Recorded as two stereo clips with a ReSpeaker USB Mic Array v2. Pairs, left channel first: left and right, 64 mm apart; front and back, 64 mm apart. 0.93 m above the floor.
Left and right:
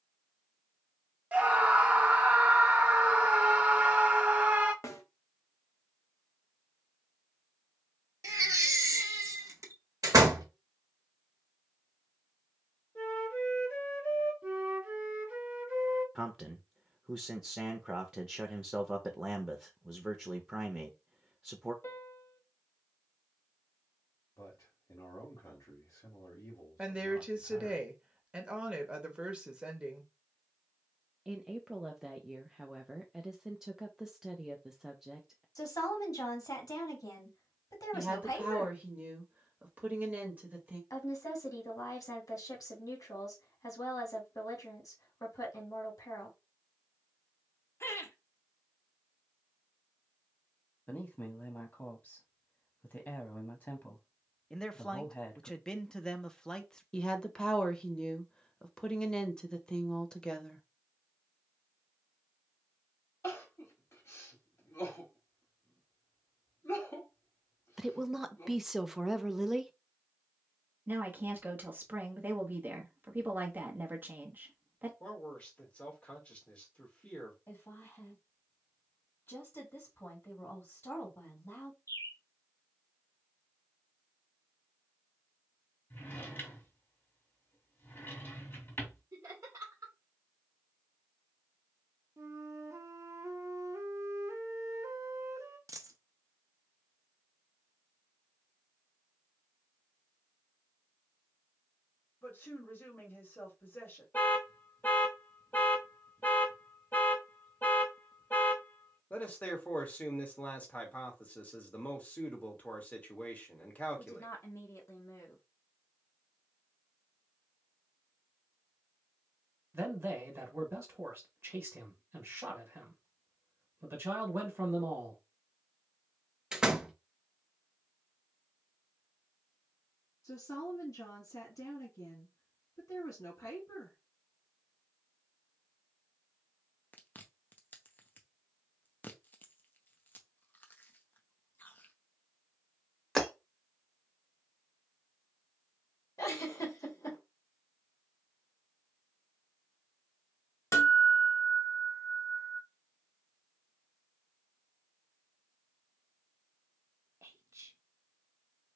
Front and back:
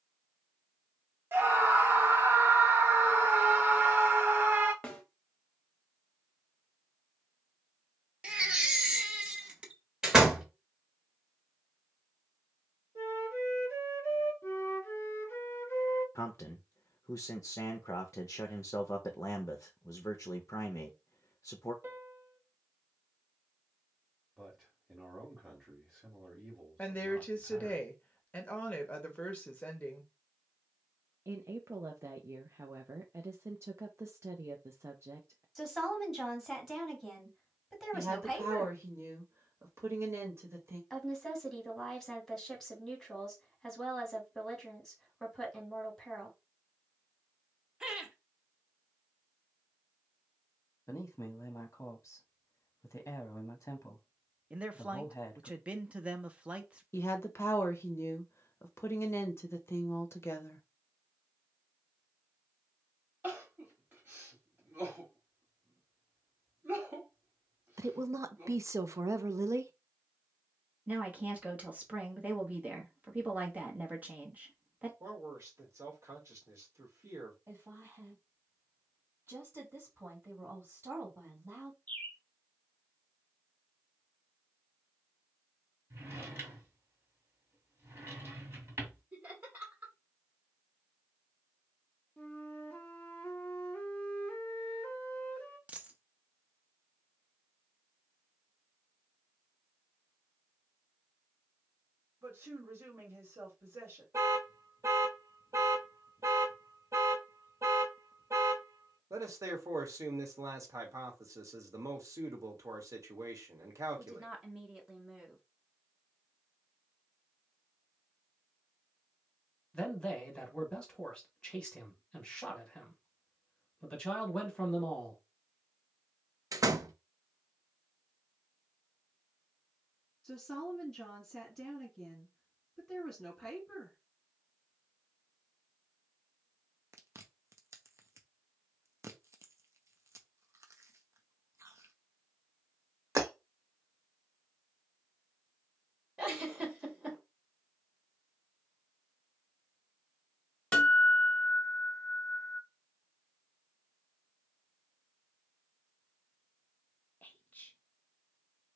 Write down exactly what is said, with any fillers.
Compton, who since Sancroft had shut himself up at Lambeth, was virtually primate. Support But in our own country, similar evils. And there it is today, and on it are the verses ending. In April of that year, however, Edison took up the study of the subject. So Solomon John sat down again, but there was no paper. He had the power, he knew, of putting an end to the thing. Of necessity, the lives of the ships of neutrals, as well as of belligerents, were put in mortal peril. Beneath me lay my corpse, with the arrow in my temple. In their the flight, which had been to them a flight... Th- he had the power, he knew, of putting an end to the thing altogether. No. No. But it will not no. be so forever, Lily. Now I can't go till spring, but they will be there, for people like that never change. That far worse than self-consciousness through fear. If I had... Just at this point, they were all startled by a loud... But soon resuming his self-possession. Let us therefore assume this last hypothesis is the most suitable to our situation and calculate. He did not immediately move. Then they that were best horsed chased him and shot at him. But the child went from them all. So Solomon John sat down again, but there was no paper. H.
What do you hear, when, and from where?
1.3 s a scream: 145° right, 0.8 m
4.8 s a snare drum: 75° left, 0.9 m
8.2 s a baby crying: 110° right, 0.7 m
10.0 s a door slam: 100° right, 1.0 m
12.9 s a flute: 145° left, 1.6 m
14.4 s a flute: 35° right, 1.1 m
16.1 s a man speaking: 20° right, 0.5 m
21.8 s a piano: 130° left, 0.7 m
24.4 s a man speaking: 95° left, 1.4 m
26.8 s a woman speaking: 45° right, 0.9 m
31.2 s a woman speaking: 170° right, 0.5 m
35.5 s a woman speaking: 95° left, 1.7 m
37.9 s a woman speaking: 150° right, 1.3 m
40.9 s a woman speaking: 90° left, 1.7 m
47.8 s laughter: 110° left, 0.9 m
50.9 s a man speaking: 35° left, 0.7 m
54.5 s a man speaking: 155° left, 0.6 m
56.9 s a woman speaking: 15° left, 0.6 m
63.2 s crying: 125° left, 1.8 m
67.8 s a woman speaking: 175° right, 0.5 m
70.9 s a woman speaking: 130° right, 1.0 m
75.0 s a man speaking: 150° left, 1.4 m
77.5 s a woman speaking: 140° left, 2 m
81.9 s a bird: 65° left, 0.9 m
85.9 s a drawer: 135° left, 1.7 m
89.1 s laughter: 130° right, 1.3 m
92.2 s a flute: 65° right, 0.6 m
95.7 s a dropped coin: 115° right, 0.6 m
102.2 s a woman speaking: 140° left, 1.8 m
104.1 s an alarm: 145° left, 0.7 m
109.1 s a man speaking: 155° left, 1.2 m
114.0 s a woman speaking: 105° left, 0.7 m
119.7 s a man speaking: 70° right, 1.3 m
126.5 s a door slam: 170° right, 0.5 m
130.2 s a woman speaking: 80° left, 1.5 m
136.9 s chewing: 145° left, 0.6 m
143.2 s breaking glass: 170° left, 1.1 m
146.2 s a giggle: 110° left, 1.3 m
150.7 s a guitar: 70° left, 1.1 m
157.2 s whispering: 55° right, 0.7 m